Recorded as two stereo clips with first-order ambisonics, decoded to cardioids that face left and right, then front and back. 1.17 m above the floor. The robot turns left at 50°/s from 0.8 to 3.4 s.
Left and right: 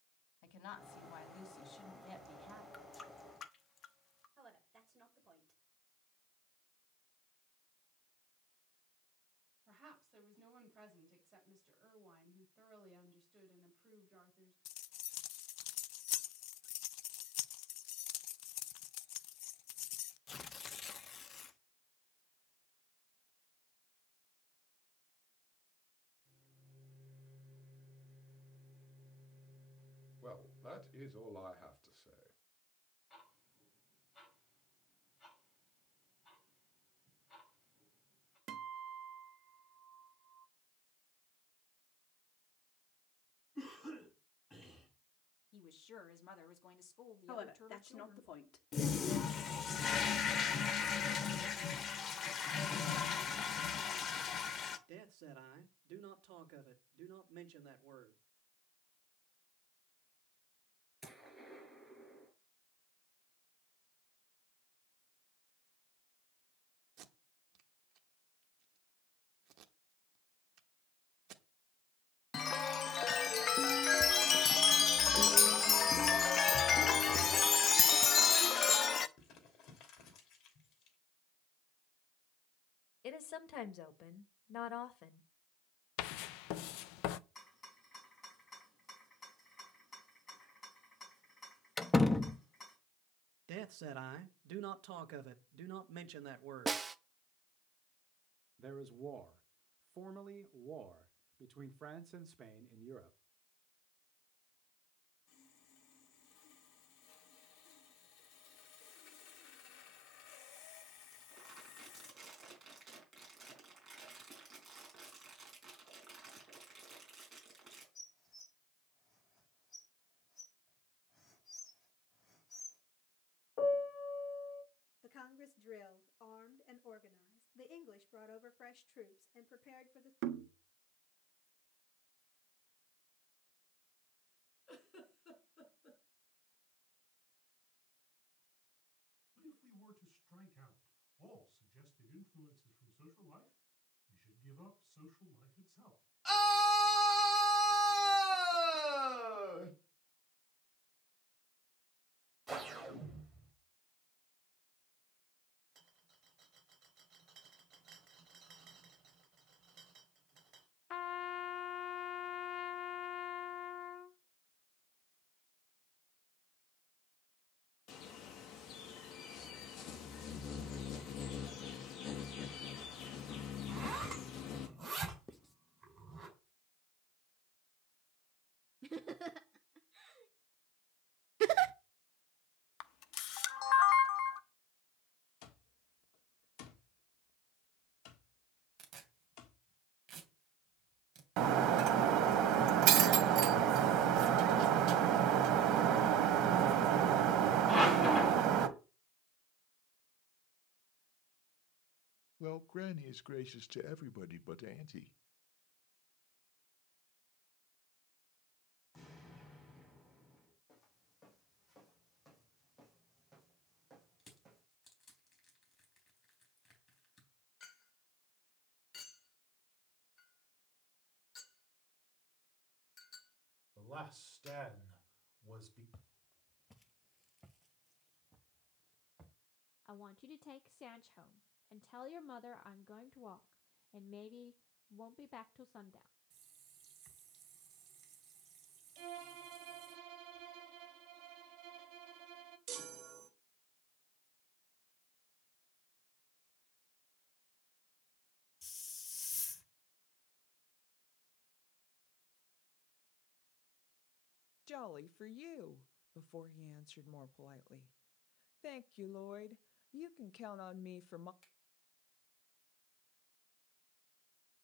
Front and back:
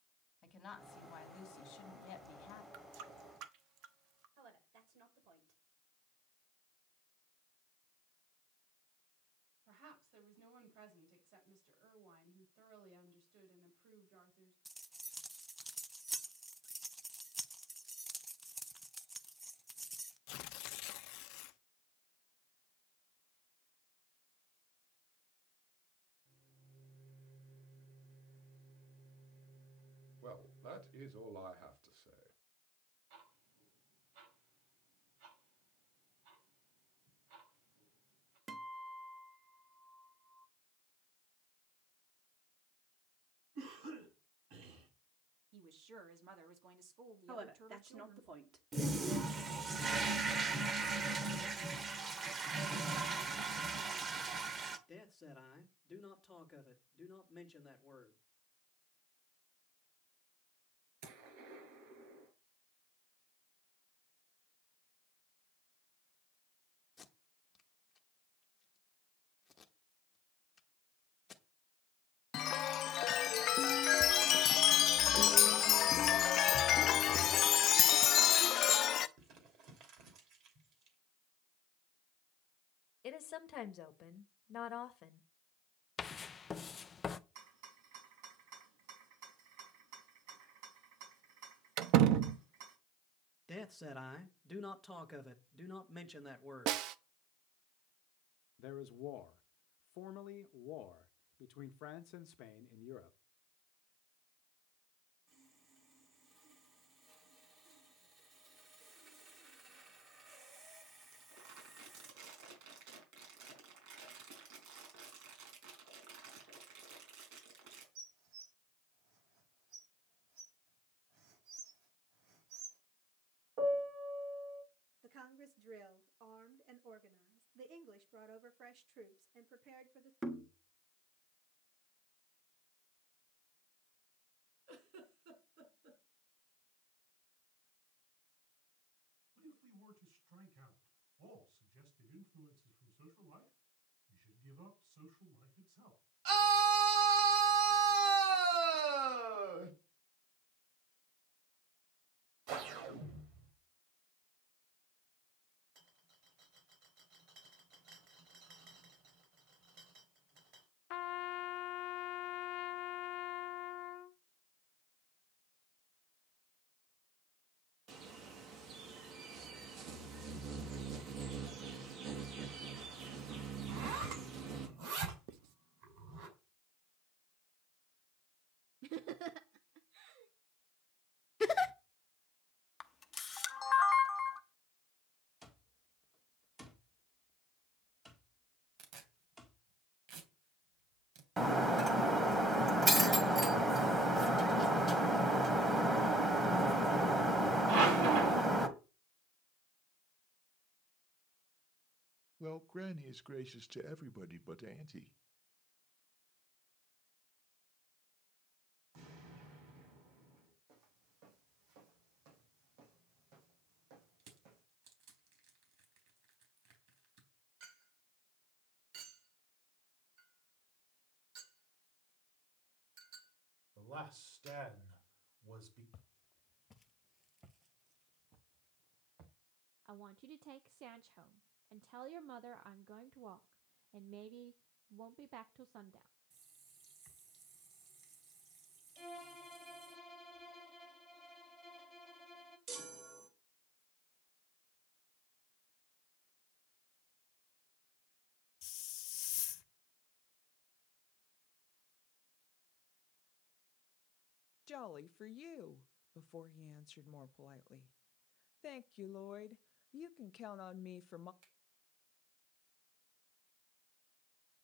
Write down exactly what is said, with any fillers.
I cannot see why Lucy shouldn't yet be happy. However, that's not the point. Perhaps there was no one present except Mister Irwine, who thoroughly understood and approved Arthur's... Well, that is all I have to say. He was sure his mother was going to scold the However, other turtle that's children. Not the point. Death, said I. Do not talk of it. Do not mention that word. It is sometimes open, not often. Death, said I. Do not talk of it. Do not mention that word. There is war, formerly war, between France and Spain in Europe. Congress drilled, armed, and organized. The English brought over fresh troops and prepared for the... What if we were to strike out all suggested influences from social life? We should give up social life itself. Oh! Well, Granny is gracious to everybody but Auntie. The last stand was be... I want you to take Sanch home and tell your mother I'm going to walk and maybe won't be back till sundown. Jolly for you, before he answered more politely. Thank you, Lloyd. You can count on me for my...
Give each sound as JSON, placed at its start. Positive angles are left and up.
{"t": 0.4, "sound": "a woman speaking", "azimuth_deg": 65, "distance_m": 2.5}
{"t": 2.7, "sound": "a running tap", "azimuth_deg": 180, "distance_m": 1.1}
{"t": 4.4, "sound": "a woman speaking", "azimuth_deg": -165, "distance_m": 4.5}
{"t": 9.7, "sound": "a woman speaking", "azimuth_deg": -160, "distance_m": 5.5}
{"t": 14.7, "sound": "keys jangling", "azimuth_deg": 100, "distance_m": 0.5}
{"t": 20.3, "sound": "tearing paper", "azimuth_deg": 25, "distance_m": 0.7}
{"t": 26.2, "sound": "a microwave", "azimuth_deg": -165, "distance_m": 4.5}
{"t": 30.2, "sound": "a man speaking", "azimuth_deg": 180, "distance_m": 3.0}
{"t": 33.1, "sound": "ticking", "azimuth_deg": 170, "distance_m": 5.0}
{"t": 38.5, "sound": "a guitar", "azimuth_deg": -120, "distance_m": 0.7}
{"t": 43.5, "sound": "a cough", "azimuth_deg": 170, "distance_m": 7.5}
{"t": 45.5, "sound": "a woman speaking", "azimuth_deg": 140, "distance_m": 2.5}
{"t": 47.3, "sound": "a woman speaking", "azimuth_deg": 130, "distance_m": 2.5}
{"t": 48.7, "sound": "a toilet flushing", "azimuth_deg": 130, "distance_m": 1.0}
{"t": 54.9, "sound": "a man speaking", "azimuth_deg": -80, "distance_m": 2.0}
{"t": 61.0, "sound": "a gunshot", "azimuth_deg": 180, "distance_m": 4.0}
{"t": 67.0, "sound": "tape being pulled", "azimuth_deg": -70, "distance_m": 1.1}
{"t": 72.3, "sound": "a chime", "azimuth_deg": 35, "distance_m": 0.7}
{"t": 79.2, "sound": "crumpling", "azimuth_deg": 135, "distance_m": 2.5}
{"t": 83.0, "sound": "a woman speaking", "azimuth_deg": 50, "distance_m": 1.3}
{"t": 86.0, "sound": "writing", "azimuth_deg": 75, "distance_m": 0.6}
{"t": 87.3, "sound": "a rattle", "azimuth_deg": 170, "distance_m": 4.0}
{"t": 91.8, "sound": "a door slam", "azimuth_deg": 170, "distance_m": 0.7}
{"t": 93.5, "sound": "a man speaking", "azimuth_deg": -95, "distance_m": 1.4}
{"t": 96.7, "sound": "a snare drum", "azimuth_deg": -160, "distance_m": 0.6}
{"t": 98.6, "sound": "a man speaking", "azimuth_deg": -30, "distance_m": 0.9}
{"t": 105.3, "sound": "sawing", "azimuth_deg": 115, "distance_m": 2.5}
{"t": 111.1, "sound": "crumpling", "azimuth_deg": -165, "distance_m": 5.0}
{"t": 118.0, "sound": "dishes clattering", "azimuth_deg": 165, "distance_m": 4.5}
{"t": 123.6, "sound": "a piano", "azimuth_deg": 140, "distance_m": 3.0}
{"t": 125.0, "sound": "a woman speaking", "azimuth_deg": 140, "distance_m": 1.8}
{"t": 130.2, "sound": "knocking", "azimuth_deg": -100, "distance_m": 1.2}
{"t": 134.7, "sound": "a giggle", "azimuth_deg": 160, "distance_m": 4.0}
{"t": 139.3, "sound": "a man speaking", "azimuth_deg": -165, "distance_m": 7.5}
{"t": 146.2, "sound": "a scream", "azimuth_deg": 180, "distance_m": 6.5}
{"t": 152.5, "sound": "a whoosh", "azimuth_deg": -165, "distance_m": 2.5}
{"t": 155.8, "sound": "a rattle", "azimuth_deg": -145, "distance_m": 4.0}
{"t": 160.9, "sound": "a trumpet", "azimuth_deg": 35, "distance_m": 0.8}
{"t": 167.9, "sound": "a bird", "azimuth_deg": 135, "distance_m": 2.5}
{"t": 173.7, "sound": "a zipper", "azimuth_deg": -160, "distance_m": 6.0}
{"t": 175.3, "sound": "writing", "azimuth_deg": 175, "distance_m": 0.9}
{"t": 178.8, "sound": "laughter", "azimuth_deg": -165, "distance_m": 0.6}
{"t": 181.4, "sound": "a giggle", "azimuth_deg": -75, "distance_m": 0.5}
{"t": 182.8, "sound": "a camera shutter", "azimuth_deg": 70, "distance_m": 0.9}
{"t": 185.4, "sound": "an alarm clock", "azimuth_deg": 100, "distance_m": 1.8}
{"t": 188.8, "sound": "tearing paper", "azimuth_deg": -145, "distance_m": 3.0}
{"t": 191.4, "sound": "breaking glass", "azimuth_deg": -110, "distance_m": 1.6}
{"t": 197.7, "sound": "a squeak", "azimuth_deg": 165, "distance_m": 5.5}
{"t": 202.4, "sound": "a man speaking", "azimuth_deg": 100, "distance_m": 0.7}
{"t": 208.9, "sound": "an explosion", "azimuth_deg": 165, "distance_m": 7.0}
{"t": 210.7, "sound": "footsteps", "azimuth_deg": 160, "distance_m": 4.0}
{"t": 214.2, "sound": "crushing", "azimuth_deg": 165, "distance_m": 4.0}
{"t": 217.6, "sound": "a clink", "azimuth_deg": 155, "distance_m": 3.0}
{"t": 223.8, "sound": "a man speaking", "azimuth_deg": -160, "distance_m": 4.5}
{"t": 225.9, "sound": "footsteps", "azimuth_deg": 25, "distance_m": 1.5}
{"t": 229.8, "sound": "a woman speaking", "azimuth_deg": 150, "distance_m": 0.7}
{"t": 236.3, "sound": "a running tap", "azimuth_deg": -135, "distance_m": 3.5}
{"t": 239.0, "sound": "a violin", "azimuth_deg": -100, "distance_m": 2.5}
{"t": 242.7, "sound": "a chime", "azimuth_deg": -130, "distance_m": 2.0}
{"t": 248.6, "sound": "a hiss", "azimuth_deg": 20, "distance_m": 1.0}
{"t": 254.7, "sound": "a woman speaking", "azimuth_deg": 50, "distance_m": 0.7}
{"t": 261.4, "sound": "a finger snap", "azimuth_deg": 160, "distance_m": 3.5}